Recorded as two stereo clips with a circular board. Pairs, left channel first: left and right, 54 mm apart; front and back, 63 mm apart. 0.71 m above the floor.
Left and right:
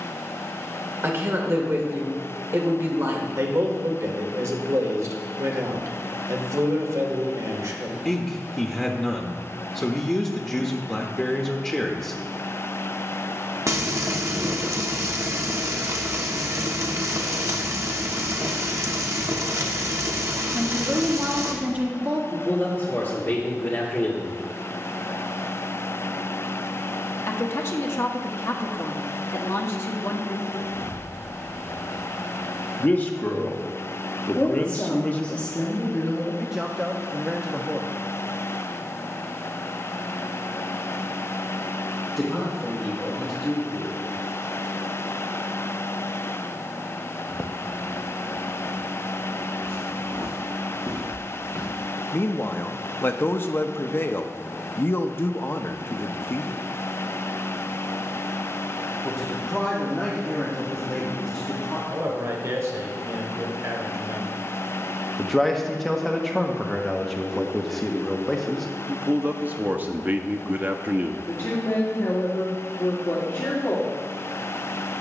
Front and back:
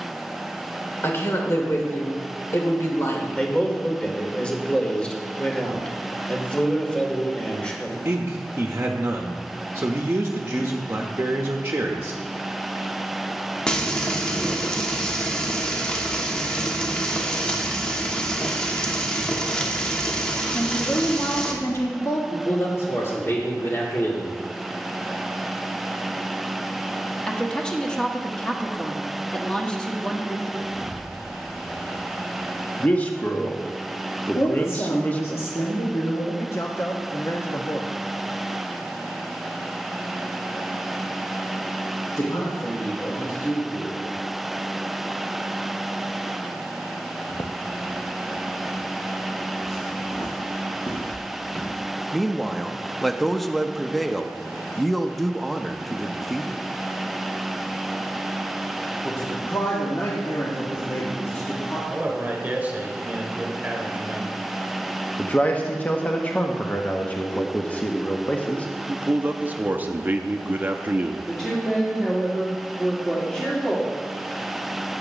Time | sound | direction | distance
1.0 | a man speaking | 45° right | 2 m
3.4 | a man speaking | 75° right | 1.9 m
8.1 | a man speaking | 170° left | 1.0 m
13.7 | frying | 75° right | 1.2 m
20.5 | a woman speaking | 35° right | 1.2 m
22.3 | a man speaking | 45° left | 2.5 m
27.3 | a woman speaking | 75° left | 1.2 m
30.6 | an explosion | 25° left | 1.2 m
32.8 | a man speaking | 55° left | 1.0 m
34.4 | a woman speaking | 30° left | 1.6 m
36.4 | a man speaking | 15° right | 0.6 m
42.2 | a man speaking | 5° left | 2.5 m
47.3 | footsteps | 5° right | 1.2 m
52.1 | a man speaking | 85° left | 0.6 m
59.0 | a man speaking | 15° left | 1.7 m
61.9 | a man speaking | 115° right | 2.5 m
65.2 | a man speaking | 5° left | 0.8 m
68.9 | a man speaking | 130° right | 0.7 m
71.3 | a woman speaking | 75° left | 2.0 m